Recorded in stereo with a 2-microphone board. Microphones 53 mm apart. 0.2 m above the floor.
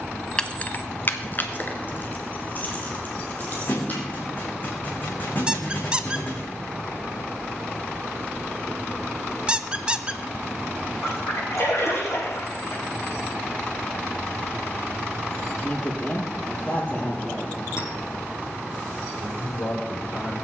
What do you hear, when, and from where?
0.4 s keys jangling: 15° left (ahead or behind), 0.8 m; by 4.0 s 35° left (ahead or behind), 5.5 m
3.7 s a thud: 45° left (ahead or behind), 5 m
5.5 s a squeak: 20° right (ahead or behind), 0.8 m
11.0 s a splash: 70° left (ahead or behind), 6.5 m
15.4 s a man speaking: 25° left (ahead or behind), 5 m
17.8 s a clink: 70° left (ahead or behind), 6 m
19.2 s a man speaking: 50° left (ahead or behind), 7 m